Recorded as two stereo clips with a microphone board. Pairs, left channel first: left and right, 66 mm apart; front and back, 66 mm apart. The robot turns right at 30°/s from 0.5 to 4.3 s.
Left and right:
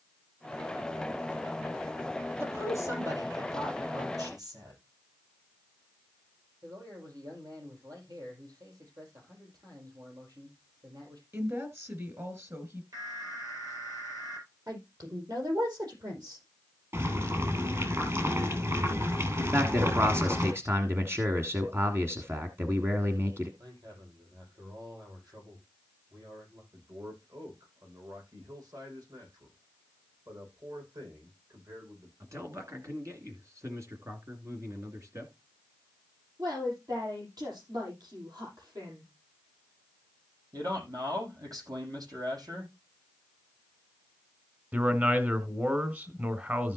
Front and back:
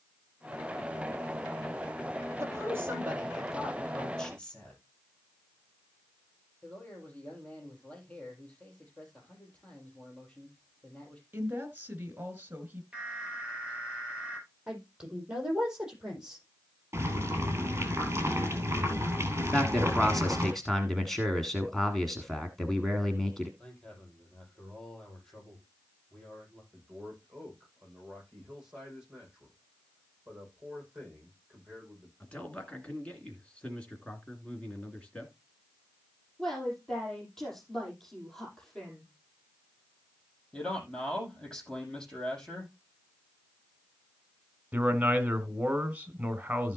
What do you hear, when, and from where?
2.4 s a woman speaking: 130° right, 5.5 m; by 4.8 s 75° right, 5.5 m
6.6 s a man speaking: 70° right, 5 m
11.3 s a woman speaking: 120° right, 2 m
12.9 s an alarm: 105° right, 4.5 m
14.7 s a woman speaking: 100° right, 4.5 m
16.9 s boiling: 125° right, 2.5 m
19.5 s a man speaking: 85° right, 1.3 m
23.6 s a man speaking: 80° right, 6 m
26.7 s a man speaking: 100° right, 8 m
32.2 s a man speaking: 65° right, 2.5 m
36.4 s a woman speaking: 80° right, 6 m
40.5 s a man speaking: 80° right, 6 m
44.7 s a man speaking: 125° right, 1.6 m